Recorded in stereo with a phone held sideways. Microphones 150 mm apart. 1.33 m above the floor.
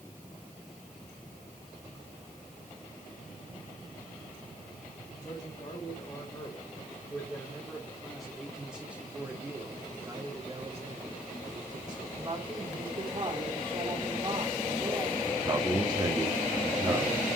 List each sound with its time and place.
5.2 s a man speaking: 35° left (ahead or behind), 4 m; by 12.0 s 55° right (ahead or behind), 3 m
12.1 s a woman speaking: 35° right (ahead or behind), 3.5 m
15.3 s a man speaking: 25° right (ahead or behind), 2.5 m